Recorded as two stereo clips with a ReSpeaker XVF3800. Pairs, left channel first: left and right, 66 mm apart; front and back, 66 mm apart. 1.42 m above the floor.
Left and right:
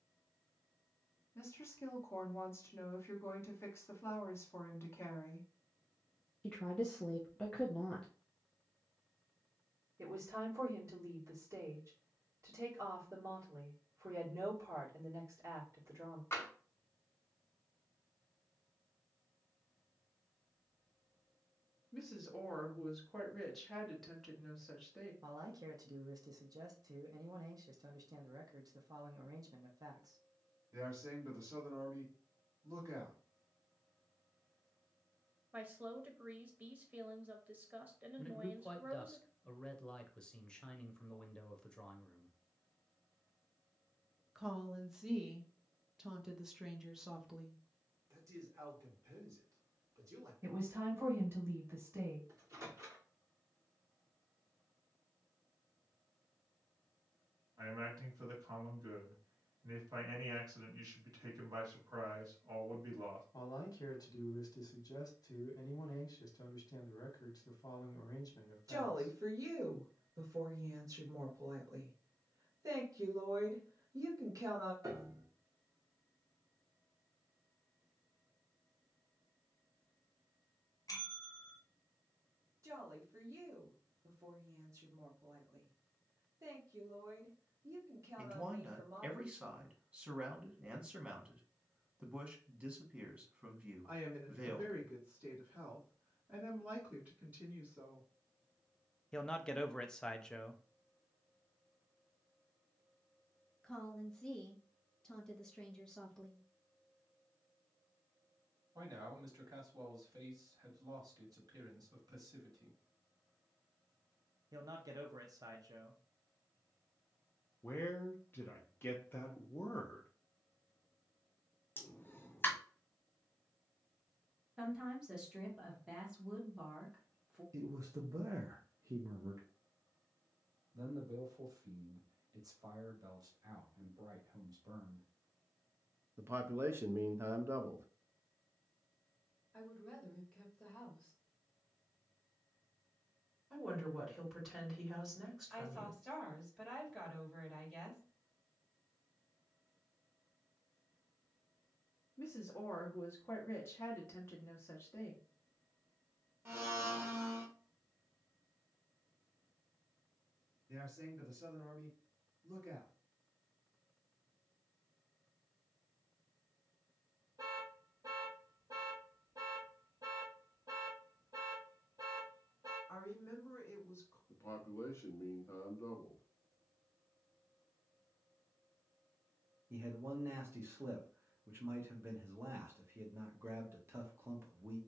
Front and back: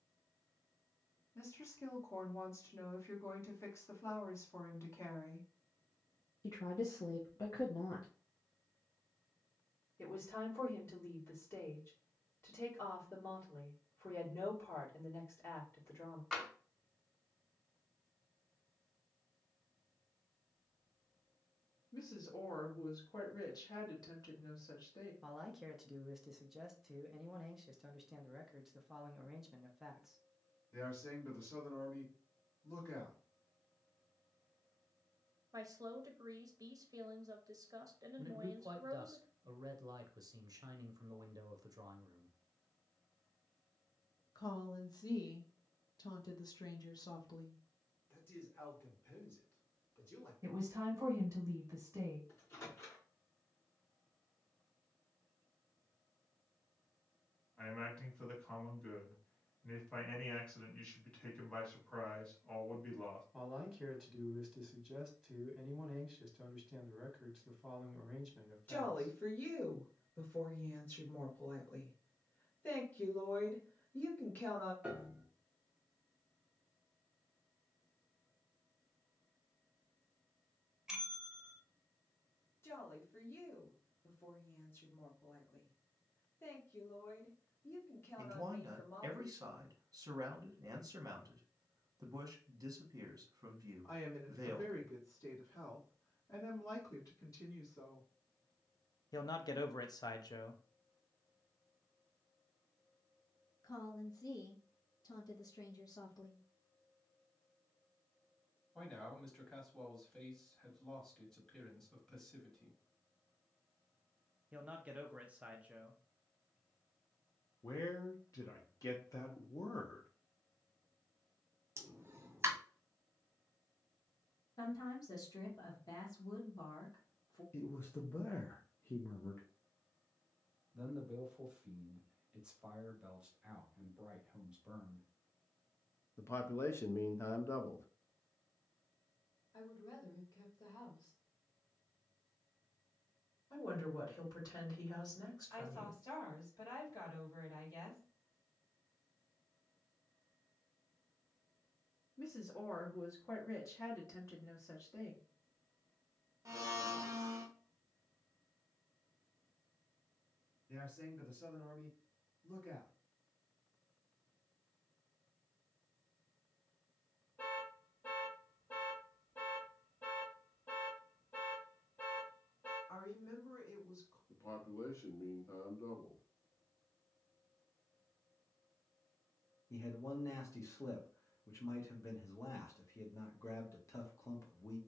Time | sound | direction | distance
1.4 | a woman speaking | 40° left | 1.1 m
6.4 | a woman speaking | 10° left | 0.6 m
10.0 | a woman speaking | 50° right | 2 m
16.3 | tapping | 85° left | 1.2 m
21.9 | a woman speaking | straight ahead | 1.4 m
25.2 | a man speaking | 95° right | 0.8 m
30.7 | a man speaking | 50° right | 2.5 m
35.5 | a woman speaking | 150° right | 0.8 m
38.2 | a man speaking | 165° left | 0.5 m
44.4 | a woman speaking | 10° right | 0.8 m
48.1 | a man speaking | 55° right | 2.0 m
50.4 | a woman speaking | 140° right | 1.2 m
52.3 | a microwave | 50° right | 1.9 m
57.6 | a man speaking | 75° right | 1.8 m
63.3 | a man speaking | 85° left | 1.1 m
68.7 | a woman speaking | 60° right | 1.8 m
74.8 | a piano | 110° right | 0.8 m
80.9 | a bell | 100° left | 0.7 m
82.6 | a woman speaking | 55° right | 1.6 m
88.2 | a man speaking | 160° right | 1.0 m
93.8 | a woman speaking | 25° right | 1.9 m
99.1 | a man speaking | 10° left | 0.6 m
103.6 | a woman speaking | 10° left | 1.0 m
108.8 | a man speaking | 80° right | 1.6 m
114.5 | a man speaking | 110° right | 0.6 m
117.6 | a man speaking | 30° left | 0.6 m
121.8 | a pop | 140° left | 0.7 m
124.6 | a woman speaking | 15° right | 1.6 m
127.5 | a man speaking | 55° right | 0.6 m
130.7 | a man speaking | 105° right | 1.2 m
136.2 | a man speaking | 45° right | 0.5 m
139.5 | a woman speaking | 10° left | 1.7 m
143.5 | a woman speaking | straight ahead | 2 m
145.5 | a woman speaking | 5° right | 2.5 m
152.2 | a woman speaking | 35° left | 1.0 m
156.4 | a blender | 140° right | 0.8 m
160.7 | a man speaking | 60° right | 2.5 m
167.4 | an alarm | 65° right | 1.1 m
172.9 | a woman speaking | 35° left | 1.4 m
174.3 | a man speaking | 40° left | 1.0 m
179.7 | a man speaking | 40° right | 1.2 m